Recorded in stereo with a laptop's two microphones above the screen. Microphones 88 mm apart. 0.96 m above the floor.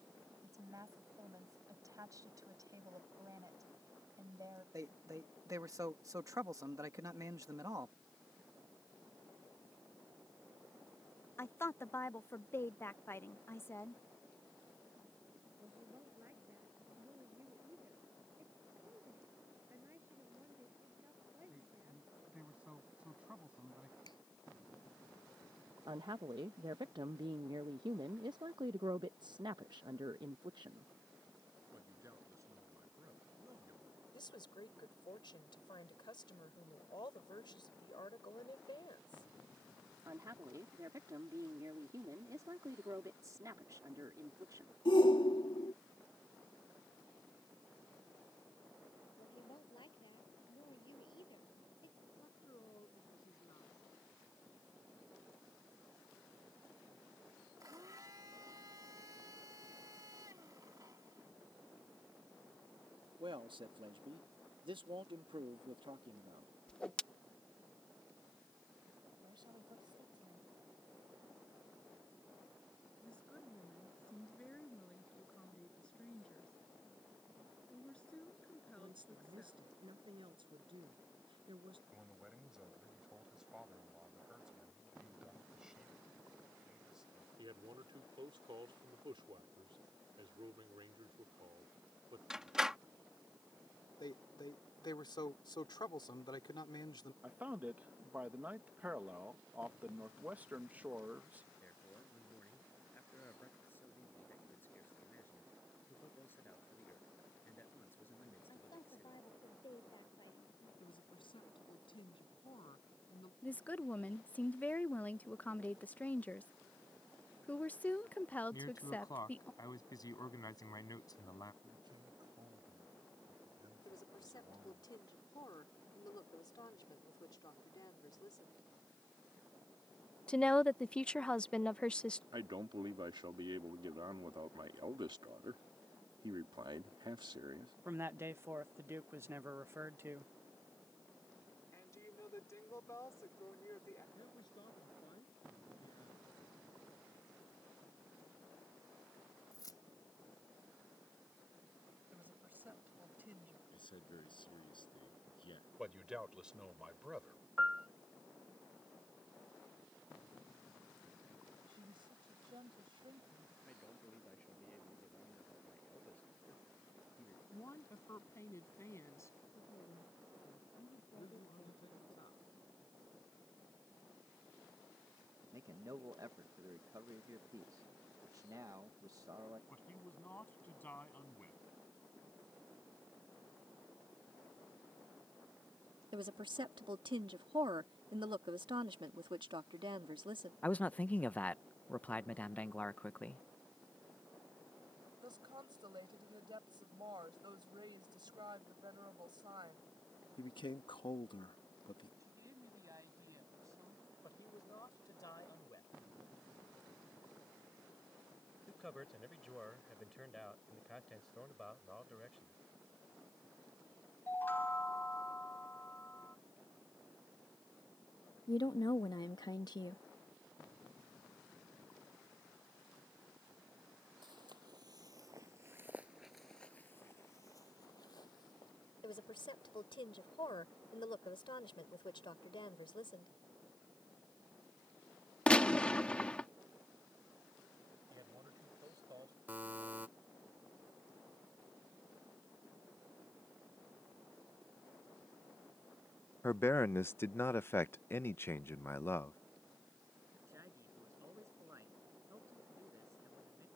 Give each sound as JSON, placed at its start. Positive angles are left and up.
{"t": 0.4, "sound": "a woman speaking", "side_deg": -45}
{"t": 4.7, "sound": "a man speaking", "side_deg": -45}
{"t": 11.4, "sound": "a woman speaking", "side_deg": 30}
{"t": 15.6, "sound": "a woman speaking", "side_deg": -30}
{"t": 21.5, "sound": "a man speaking", "side_deg": -15}
{"t": 24.1, "sound": "a finger snap", "side_deg": 55}
{"t": 25.9, "sound": "a woman speaking", "side_deg": -60}
{"t": 31.7, "sound": "a man speaking", "side_deg": -40}
{"t": 34.1, "sound": "a woman speaking", "side_deg": 70}
{"t": 40.0, "sound": "a woman speaking", "side_deg": -45}
{"t": 44.9, "sound": "a shout", "side_deg": 75}
{"t": 49.2, "sound": "a woman speaking", "side_deg": 70}
{"t": 52.2, "sound": "a woman speaking", "side_deg": 50}
{"t": 57.6, "sound": "a blender", "side_deg": -45}
{"t": 63.2, "sound": "a man speaking", "side_deg": -80}
{"t": 66.7, "sound": "a whoosh", "side_deg": 10}
{"t": 69.2, "sound": "a woman speaking", "side_deg": -70}
{"t": 73.0, "sound": "a woman speaking", "side_deg": 10}
{"t": 78.8, "sound": "a woman speaking", "side_deg": -80}
{"t": 81.9, "sound": "a man speaking", "side_deg": -5}
{"t": 87.4, "sound": "a man speaking", "side_deg": -80}
{"t": 92.3, "sound": "a door slam", "side_deg": -10}
{"t": 94.0, "sound": "a man speaking", "side_deg": 65}
{"t": 97.2, "sound": "a man speaking", "side_deg": -20}
{"t": 101.6, "sound": "a man speaking", "side_deg": 25}
{"t": 108.5, "sound": "a woman speaking", "side_deg": 55}
{"t": 110.8, "sound": "a woman speaking", "side_deg": 85}
{"t": 113.4, "sound": "a woman speaking", "side_deg": 15}
{"t": 118.5, "sound": "a man speaking", "side_deg": 50}
{"t": 121.6, "sound": "a man speaking", "side_deg": -65}
{"t": 123.8, "sound": "a woman speaking", "side_deg": 55}
{"t": 130.3, "sound": "a woman speaking", "side_deg": 15}
{"t": 132.3, "sound": "a man speaking", "side_deg": -70}
{"t": 137.8, "sound": "a man speaking", "side_deg": -30}
{"t": 141.7, "sound": "a woman speaking", "side_deg": 35}
{"t": 144.2, "sound": "a man speaking", "side_deg": 60}
{"t": 149.5, "sound": "keys jangling", "side_deg": 50}
{"t": 152.1, "sound": "a woman speaking", "side_deg": -25}
{"t": 153.7, "sound": "a man speaking", "side_deg": 75}
{"t": 155.8, "sound": "a man speaking", "side_deg": -10}
{"t": 157.6, "sound": "a piano", "side_deg": -15}
{"t": 161.7, "sound": "a woman speaking", "side_deg": -80}
{"t": 163.7, "sound": "a man speaking", "side_deg": 15}
{"t": 167.5, "sound": "a woman speaking", "side_deg": 35}
{"t": 169.6, "sound": "a woman speaking", "side_deg": 60}
{"t": 171.2, "sound": "a man speaking", "side_deg": 75}
{"t": 175.5, "sound": "a man speaking", "side_deg": -45}
{"t": 179.7, "sound": "a man speaking", "side_deg": 20}
{"t": 186.1, "sound": "a woman speaking", "side_deg": -80}
{"t": 190.6, "sound": "a man speaking", "side_deg": 15}
{"t": 195.2, "sound": "a woman speaking", "side_deg": -65}
{"t": 200.4, "sound": "a man speaking", "side_deg": 75}
{"t": 202.2, "sound": "a woman speaking", "side_deg": -45}
{"t": 204.2, "sound": "a man speaking", "side_deg": 45}
{"t": 208.7, "sound": "a man speaking", "side_deg": 5}
{"t": 214.3, "sound": "a chime", "side_deg": 25}
{"t": 218.5, "sound": "a woman speaking", "side_deg": 60}
{"t": 224.2, "sound": "footsteps", "side_deg": -65}
{"t": 229.0, "sound": "a woman speaking", "side_deg": 80}
{"t": 235.5, "sound": "a gunshot", "side_deg": 15}
{"t": 238.1, "sound": "a man speaking", "side_deg": -55}
{"t": 239.5, "sound": "a buzzer", "side_deg": -20}
{"t": 246.4, "sound": "a man speaking", "side_deg": 30}
{"t": 250.5, "sound": "a man speaking", "side_deg": -35}